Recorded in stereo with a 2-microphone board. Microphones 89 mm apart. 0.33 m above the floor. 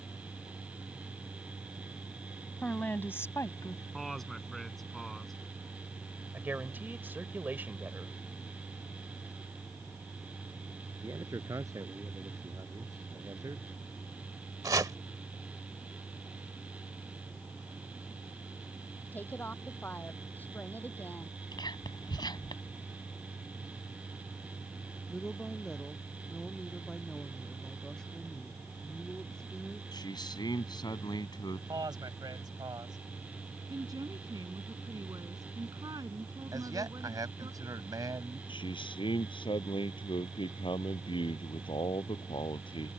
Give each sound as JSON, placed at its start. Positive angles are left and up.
{"t": 2.6, "sound": "a woman speaking", "side_deg": 15}
{"t": 3.9, "sound": "a man speaking", "side_deg": 0}
{"t": 6.3, "sound": "a woman speaking", "side_deg": -20}
{"t": 11.0, "sound": "a man speaking", "side_deg": -40}
{"t": 14.6, "sound": "chopping", "side_deg": -40}
{"t": 19.1, "sound": "a woman speaking", "side_deg": 20}
{"t": 21.5, "sound": "whispering", "side_deg": 55}
{"t": 25.1, "sound": "a woman speaking", "side_deg": 5}
{"t": 29.9, "sound": "a man speaking", "side_deg": 55}
{"t": 31.7, "sound": "a man speaking", "side_deg": -50}
{"t": 33.7, "sound": "a woman speaking", "side_deg": -45}
{"t": 36.5, "sound": "a man speaking", "side_deg": -45}
{"t": 38.5, "sound": "a man speaking", "side_deg": 70}